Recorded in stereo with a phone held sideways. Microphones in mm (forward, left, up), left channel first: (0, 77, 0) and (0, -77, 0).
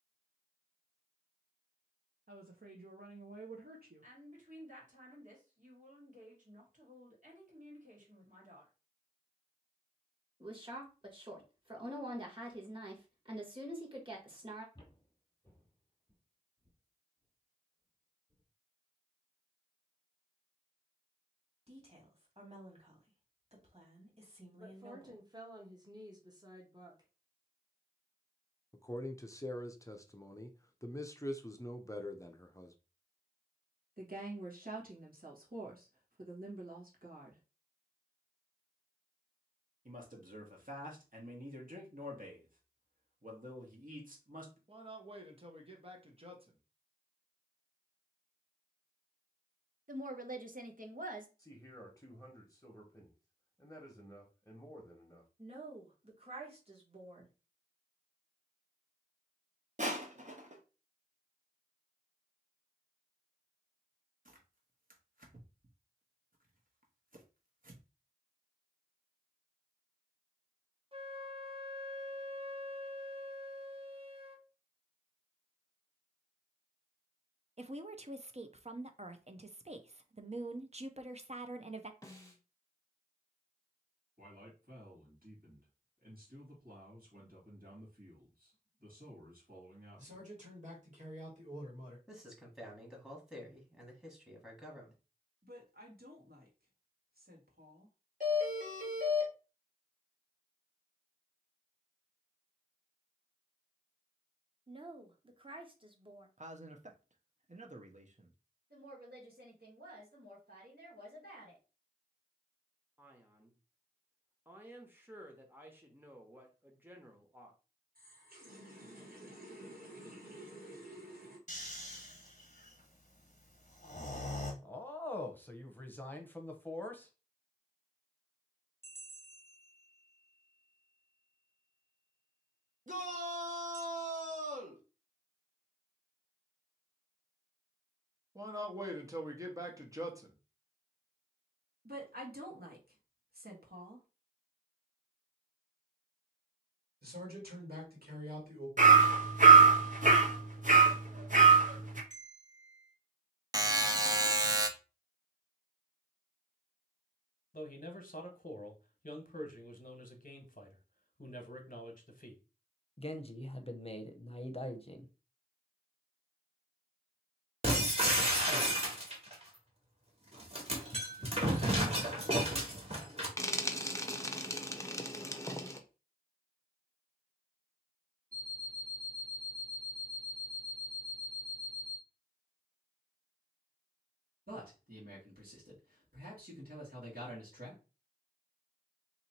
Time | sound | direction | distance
2.3 | a woman speaking | 75° right (ahead or behind) | 0.7 m
4.0 | a woman speaking | 55° right (ahead or behind) | 1.9 m
10.4 | a woman speaking | 35° right (ahead or behind) | 1.6 m
14.8 | footsteps | 30° left (ahead or behind) | 1.3 m
21.7 | a woman speaking | 40° right (ahead or behind) | 2 m
24.6 | a woman speaking | 25° right (ahead or behind) | 0.9 m
28.7 | a man speaking | 20° left (ahead or behind) | 0.5 m
34.0 | a woman speaking | 65° right (ahead or behind) | 1.5 m
39.9 | a man speaking | 60° right (ahead or behind) | 1.3 m
44.7 | a man speaking | 40° right (ahead or behind) | 0.8 m
49.9 | a woman speaking | 60° right (ahead or behind) | 0.8 m
51.4 | a man speaking | 20° left (ahead or behind) | 1.0 m
55.4 | a woman speaking | 40° right (ahead or behind) | 1.4 m
59.8 | crushing | 50° right (ahead or behind) | 0.8 m
64.2 | tearing paper | 60° right (ahead or behind) | 0.9 m
70.9 | a flute | 35° right (ahead or behind) | 0.7 m
77.6 | a woman speaking | 45° right (ahead or behind) | 0.5 m
82.0 | a snare drum | 20° left (ahead or behind) | 0.8 m
84.2 | a man speaking | 70° right (ahead or behind) | 2 m
90.0 | a man speaking | 50° right (ahead or behind) | 1.9 m
92.1 | a man speaking | 5° right (ahead or behind) | 1.3 m
95.4 | a woman speaking | 85° right | 1.7 m
98.2 | a doorbell | 60° right (ahead or behind) | 1.7 m
104.7 | a woman speaking | 35° right (ahead or behind) | 0.9 m
106.4 | a man speaking | 50° right (ahead or behind) | 0.7 m
108.7 | a woman speaking | 75° right (ahead or behind) | 1.8 m
113.0 | a man speaking | 15° right (ahead or behind) | 1.0 m
118.0 | a running tap | 70° right (ahead or behind) | 1.8 m
121.5 | snoring | 50° left (ahead or behind) | 1.1 m
124.6 | a man speaking | 10° left (ahead or behind) | 0.8 m
128.8 | a bell | 20° left (ahead or behind) | 0.6 m
132.9 | a shout | 55° right (ahead or behind) | 1.1 m
138.3 | a man speaking | 20° right (ahead or behind) | 0.9 m
141.8 | a woman speaking | 80° right | 1.4 m
147.0 | a man speaking | 80° right | 2 m
148.8 | hammering | 55° right (ahead or behind) | 0.9 m
152.1 | a bell | 50° right (ahead or behind) | 1.8 m
153.5 | a buzzer | 25° right (ahead or behind) | 0.6 m
157.5 | a man speaking | 60° left (ahead or behind) | 1.0 m
163.0 | a man speaking | 40° left (ahead or behind) | 0.6 m
167.6 | breaking glass | 40° right (ahead or behind) | 1.3 m
173.4 | frying | 20° left (ahead or behind) | 0.6 m
178.3 | an alarm clock | 65° right (ahead or behind) | 1.7 m
184.5 | a man speaking | 70° right (ahead or behind) | 1.8 m